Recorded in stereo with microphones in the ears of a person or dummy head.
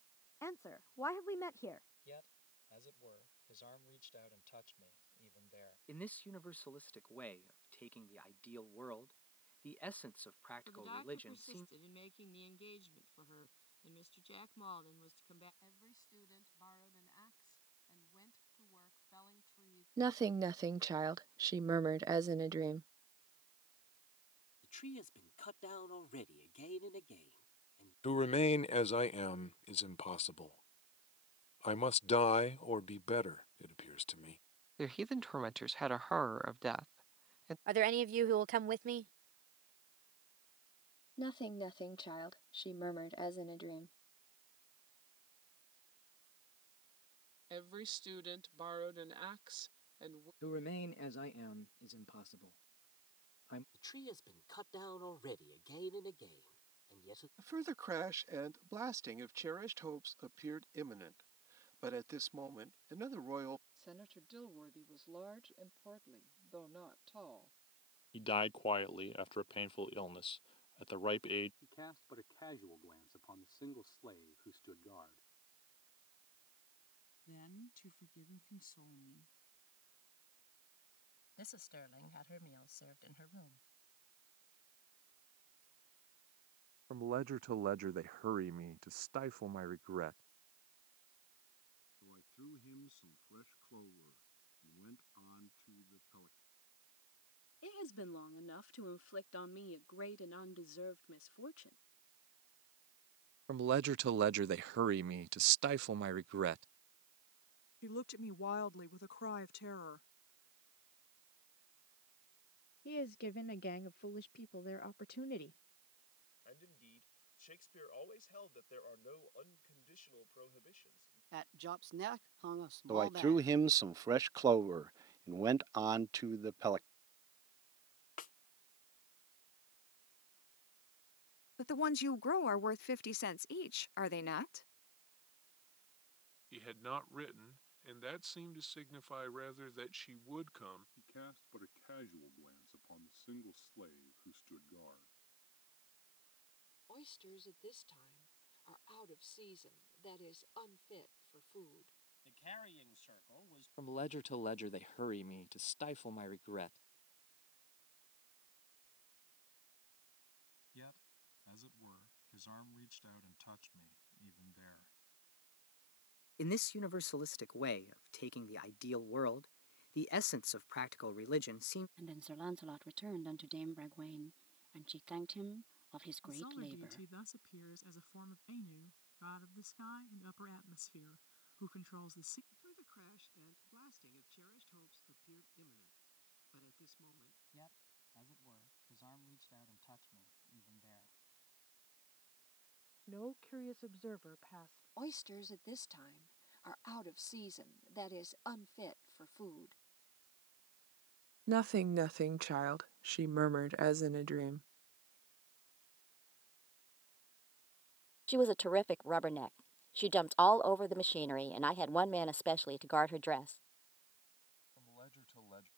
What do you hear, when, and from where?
0.4 s a woman speaking: 15° left (ahead or behind)
2.0 s a man speaking: 50° left (ahead or behind)
5.9 s a man speaking: 5° left (ahead or behind)
10.7 s a woman speaking: 30° left (ahead or behind)
15.6 s a woman speaking: 20° left (ahead or behind)
20.0 s a woman speaking: 20° right (ahead or behind)
24.6 s a man speaking: 40° left (ahead or behind)
28.0 s a man speaking: 40° left (ahead or behind)
34.8 s a man speaking: 5° right (ahead or behind)
37.7 s a woman speaking: 40° right (ahead or behind)
41.2 s a woman speaking: 30° left (ahead or behind)
47.5 s a woman speaking: 25° right (ahead or behind)
50.4 s a man speaking: 65° left (ahead or behind)
53.7 s a man speaking: 25° left (ahead or behind)
57.4 s a man speaking: 15° right (ahead or behind)
63.8 s a woman speaking: centre (ahead or behind)
68.1 s a man speaking: 30° left (ahead or behind)
71.6 s a man speaking: 25° left (ahead or behind)
77.3 s a woman speaking: 45° left (ahead or behind)
81.4 s a woman speaking: 50° left (ahead or behind)
86.9 s a man speaking: 55° right (ahead or behind)
92.0 s a man speaking: 70° left (ahead or behind)
97.6 s a woman speaking: 80° left
103.5 s a man speaking: 60° right (ahead or behind)
107.8 s a woman speaking: 55° left (ahead or behind)
112.8 s a woman speaking: 55° left (ahead or behind)
116.5 s a man speaking: 45° left (ahead or behind)
121.3 s a man speaking: 60° right (ahead or behind)
122.9 s a man speaking: 20° right (ahead or behind)
128.2 s a snare drum: 45° left (ahead or behind)
131.6 s a woman speaking: 50° left (ahead or behind)
136.5 s a man speaking: 5° right (ahead or behind)
141.0 s a man speaking: 65° left (ahead or behind)
146.9 s a woman speaking: 35° left (ahead or behind)
152.2 s a man speaking: 40° left (ahead or behind)
153.8 s a man speaking: 45° left (ahead or behind)
160.7 s a man speaking: 85° left
166.4 s a man speaking: 55° left (ahead or behind)
172.0 s a woman speaking: 5° right (ahead or behind)
176.2 s a woman speaking: 85° left
182.5 s a man speaking: 75° left (ahead or behind)
187.5 s a man speaking: 20° left (ahead or behind)
193.1 s a woman speaking: 5° left (ahead or behind)
195.0 s a woman speaking: 20° left (ahead or behind)
201.5 s a woman speaking: 55° right (ahead or behind)
208.3 s a woman speaking: 10° left (ahead or behind)
214.8 s a man speaking: 30° left (ahead or behind)